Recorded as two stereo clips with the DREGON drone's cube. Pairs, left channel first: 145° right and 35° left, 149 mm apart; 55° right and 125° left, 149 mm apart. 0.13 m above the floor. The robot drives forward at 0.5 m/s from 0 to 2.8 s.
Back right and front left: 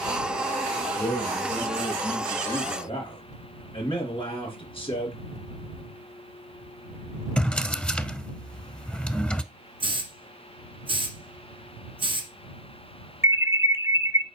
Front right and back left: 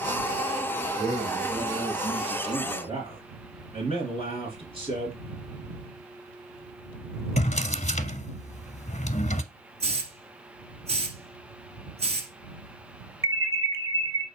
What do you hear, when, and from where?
1.0 s a man speaking: 160° left, 2 m; by 5.2 s 170° left, 3 m
7.4 s a drawer: 65° right, 0.6 m
9.8 s a hiss: 85° left, 1.5 m
13.2 s an alarm: 85° left, 1.0 m